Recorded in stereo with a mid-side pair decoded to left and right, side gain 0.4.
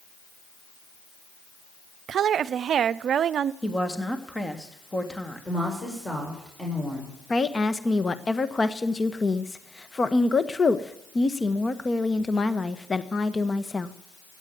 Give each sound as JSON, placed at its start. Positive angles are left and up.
{"t": 2.1, "sound": "a woman speaking", "azimuth_deg": -65, "distance_m": 0.5}
{"t": 3.6, "sound": "a woman speaking", "azimuth_deg": 10, "distance_m": 3.0}
{"t": 5.5, "sound": "a woman speaking", "azimuth_deg": 10, "distance_m": 6.5}
{"t": 7.3, "sound": "a woman speaking", "azimuth_deg": 30, "distance_m": 1.4}